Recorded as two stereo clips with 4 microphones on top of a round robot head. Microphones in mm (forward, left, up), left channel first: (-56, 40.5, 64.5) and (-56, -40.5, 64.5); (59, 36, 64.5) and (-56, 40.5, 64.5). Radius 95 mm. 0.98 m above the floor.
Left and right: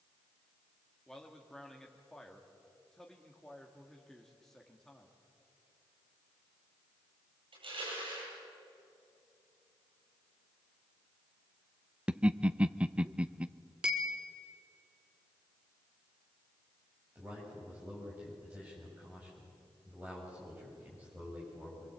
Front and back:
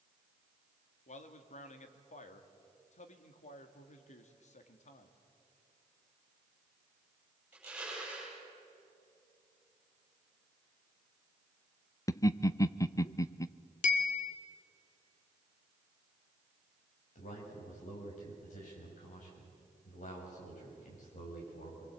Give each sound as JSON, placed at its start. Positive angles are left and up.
{"t": 1.1, "sound": "a man speaking", "azimuth_deg": 5, "distance_m": 2.0}
{"t": 7.5, "sound": "crushing", "azimuth_deg": -100, "distance_m": 9.5}
{"t": 12.1, "sound": "laughter", "azimuth_deg": -30, "distance_m": 0.7}
{"t": 13.8, "sound": "a bell", "azimuth_deg": -10, "distance_m": 1.3}
{"t": 17.1, "sound": "a man speaking", "azimuth_deg": -15, "distance_m": 7.5}